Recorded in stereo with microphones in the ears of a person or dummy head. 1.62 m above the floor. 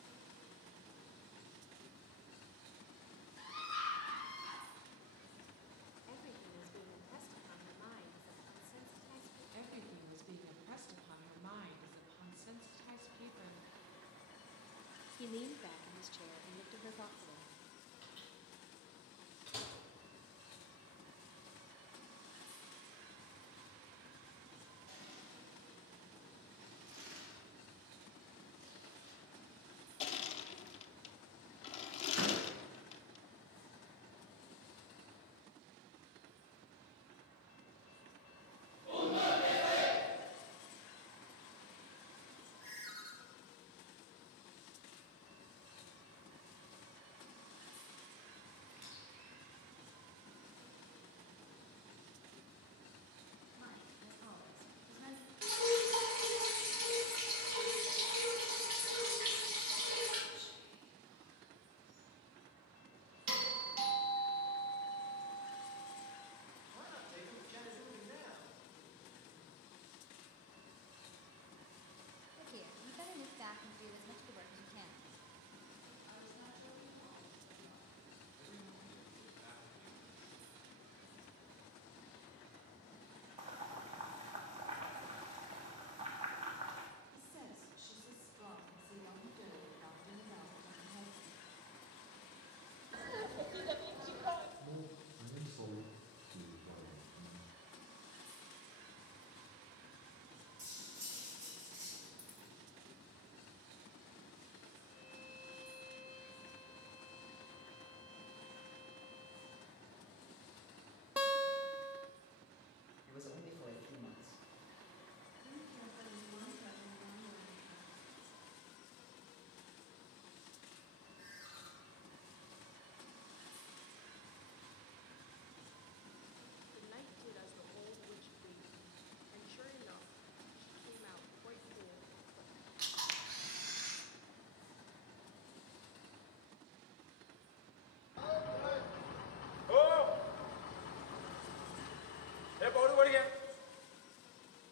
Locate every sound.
3.4 s a scream: 5° right (ahead or behind), 3.5 m
6.1 s a woman speaking: 40° left (ahead or behind), 0.6 m
9.5 s a woman speaking: 60° right (ahead or behind), 1.1 m
15.2 s a woman speaking: 25° left (ahead or behind), 0.5 m
18.0 s a microwave: 10° right (ahead or behind), 3.5 m
24.9 s crushing: 50° right (ahead or behind), 2 m
30.0 s crushing: 35° left (ahead or behind), 0.6 m
32.2 s a door slam: 80° right, 2 m
38.9 s a shout: 30° right (ahead or behind), 2.5 m
42.6 s a ringtone: 45° right (ahead or behind), 1.8 m
48.7 s a squeak: 35° right (ahead or behind), 3 m
53.6 s a woman speaking: 65° right (ahead or behind), 1.8 m
55.4 s dripping: 50° right (ahead or behind), 2 m
60.3 s whispering: 35° right (ahead or behind), 4.5 m
63.3 s a doorbell: 75° right (ahead or behind), 2.5 m
66.7 s a man speaking: 10° right (ahead or behind), 2 m
72.4 s a woman speaking: 15° right (ahead or behind), 0.8 m
76.0 s a woman speaking: 55° right (ahead or behind), 4.5 m
78.3 s a man speaking: 10° right (ahead or behind), 3 m
83.4 s boiling: 30° right (ahead or behind), 1.4 m
87.1 s a woman speaking: 15° right (ahead or behind), 1.8 m
92.9 s laughter: 20° right (ahead or behind), 0.8 m
94.6 s a man speaking: 80° right, 1.2 m
100.6 s cutlery clinking: 60° right (ahead or behind), 4.5 m
102.2 s a dropped coin: 35° right (ahead or behind), 1.4 m
104.9 s a violin: 70° right (ahead or behind), 2.5 m
111.2 s a guitar: 5° right (ahead or behind), 0.8 m
113.1 s a man speaking: centre (ahead or behind), 1.8 m
115.4 s a woman speaking: 40° right (ahead or behind), 3 m
121.2 s a ringtone: 10° right (ahead or behind), 2.5 m
126.8 s a woman speaking: 50° left (ahead or behind), 0.6 m
132.8 s a camera shutter: 45° right (ahead or behind), 0.9 m
138.2 s a shout: 50° left (ahead or behind), 0.6 m